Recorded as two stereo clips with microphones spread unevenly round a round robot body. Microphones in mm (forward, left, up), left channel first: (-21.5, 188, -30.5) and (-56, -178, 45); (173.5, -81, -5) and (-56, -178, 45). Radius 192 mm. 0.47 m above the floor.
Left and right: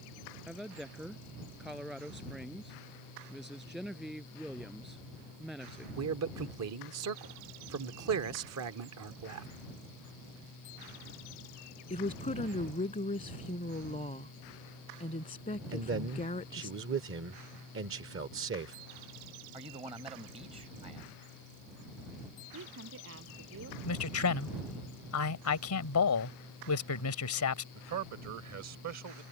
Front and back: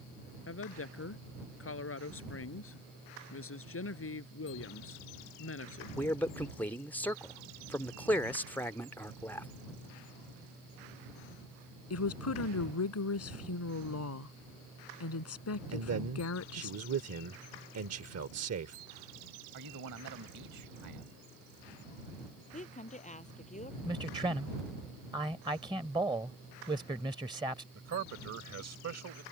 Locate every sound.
0.5 s a woman speaking: 5° right
6.0 s a man speaking: 45° right
11.9 s a woman speaking: 10° left
15.7 s a man speaking: 155° right
19.5 s a man speaking: 175° right
22.5 s a woman speaking: 40° right
23.9 s a man speaking: 120° left
27.7 s a man speaking: 145° right